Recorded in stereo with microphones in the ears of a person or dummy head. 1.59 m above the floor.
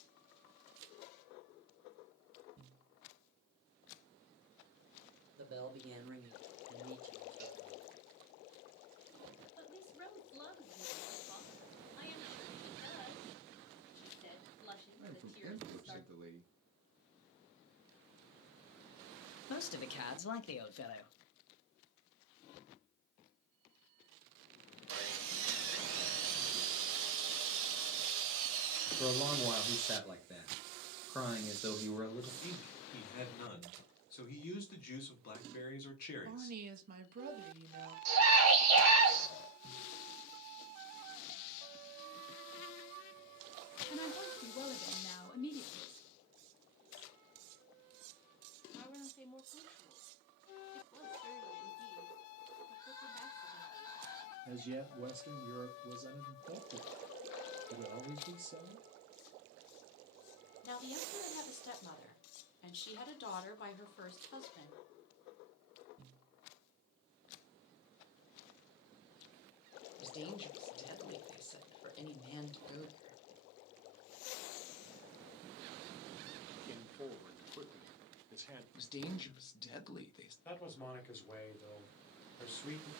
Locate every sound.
5.4 s a man speaking: 80° right, 1.1 m; by 7.8 s 20° right (ahead or behind), 1.1 m
7.4 s a cowbell: 50° right (ahead or behind), 1.2 m
9.6 s a woman speaking: 20° left (ahead or behind), 1.5 m
15.0 s a man speaking: 80° right, 0.6 m
19.5 s a man speaking: 85° left, 0.6 m
24.9 s sawing: 75° right (ahead or behind), 0.6 m
29.0 s a man speaking: centre (ahead or behind), 0.8 m
32.4 s a man speaking: 50° left (ahead or behind), 1.0 m
36.2 s a woman speaking: 45° right (ahead or behind), 0.8 m
38.0 s a scream: 85° right, 0.7 m
43.9 s a woman speaking: 30° left (ahead or behind), 0.5 m
48.7 s a woman speaking: 10° left (ahead or behind), 1.1 m
52.7 s crying: 20° left (ahead or behind), 0.9 m
54.5 s a man speaking: 40° right (ahead or behind), 0.6 m
60.6 s a woman speaking: 60° left (ahead or behind), 1.0 m
70.0 s a woman speaking: 30° left (ahead or behind), 1.1 m
76.5 s a man speaking: 15° right (ahead or behind), 0.7 m
78.7 s a woman speaking: 25° left (ahead or behind), 0.6 m
80.5 s a man speaking: 15° left (ahead or behind), 1.4 m